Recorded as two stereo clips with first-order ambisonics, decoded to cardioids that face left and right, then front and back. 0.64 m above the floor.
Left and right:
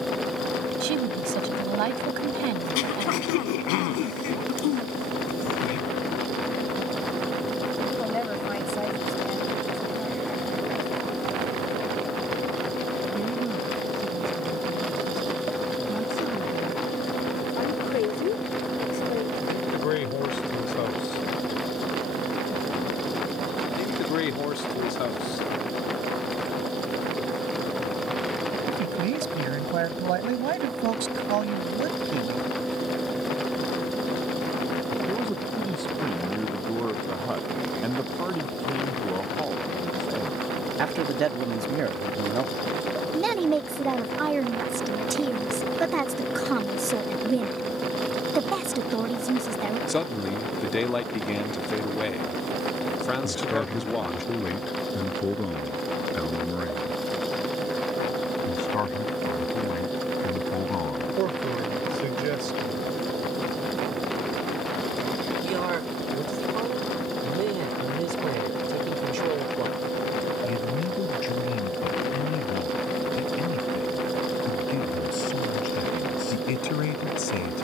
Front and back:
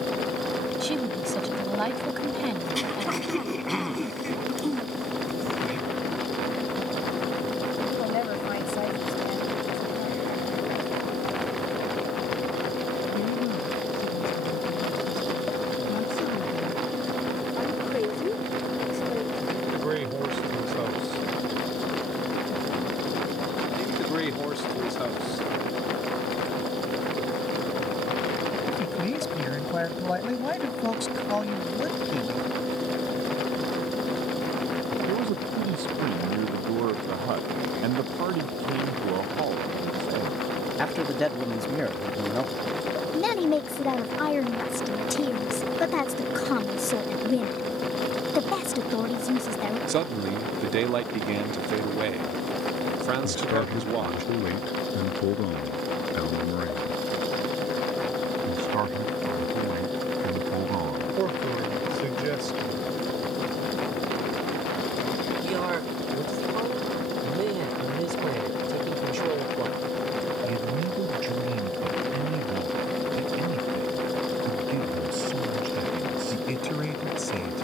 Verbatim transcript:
She would be such a delightful companion for Edward. He'll never find Cypher's dad. Are you crazy? The gray horse to his house. Take the gray horse to his house. Please, Peter inquired politely, why do folks call you Woodkey? There was a pretty spring near the door of the hut, and the party came to a halt instead. After the dead woman's mirror had been melted. Nanny makes it out of iron rust and tears, but that's the common sort of women. The best authorities uses their... Suddenly, the daylight began to fade away. Franz took out his watch. Too late and pulled on down the moraine. Started on the point and pulled on. Porphyry suggested. You're a man on this planet taking control of what? He had never dreamed of anyone, anything, could give him so much happiness. He iterated, saying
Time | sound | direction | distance
0.8 | a woman speaking | 95° right | ?
2.6 | throat clearing | 85° left | ?
7.9 | a woman speaking | 10° left | ?
13.1 | a woman speaking | 25° right | ?
17.6 | a woman speaking | 65° left | ?
19.5 | a man speaking | 110° left | ?
23.8 | a man speaking | 70° left | ?
28.7 | a man speaking | 75° right | ?
35.1 | a man speaking | 170° right | ?
40.8 | a man speaking | 80° right | ?
43.1 | a woman speaking | 40° right | ?
49.9 | a man speaking | 165° left | ?
53.2 | a man speaking | 10° left | ?
58.5 | a man speaking | 150° left | ?
61.2 | a man speaking | 125° right | ?
65.4 | a man speaking | 125° right | ?
70.4 | a man speaking | 140° left | ?
76.3 | a man speaking | 85° left | ?